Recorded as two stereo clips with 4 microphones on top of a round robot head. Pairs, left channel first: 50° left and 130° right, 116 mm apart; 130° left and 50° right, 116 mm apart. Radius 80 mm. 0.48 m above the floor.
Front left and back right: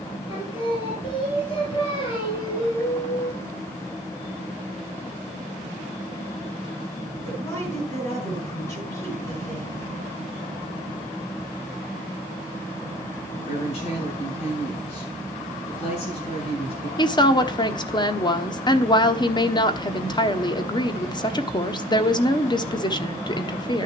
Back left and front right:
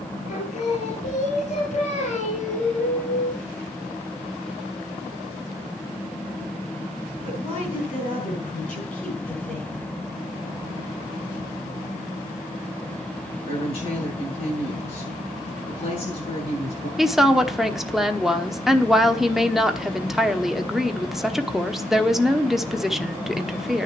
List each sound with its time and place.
0.3 s singing: 100° left, 3.5 m
7.2 s a woman speaking: 115° left, 9 m
13.4 s a woman speaking: 90° left, 7 m
17.0 s a woman speaking: 35° left, 1.2 m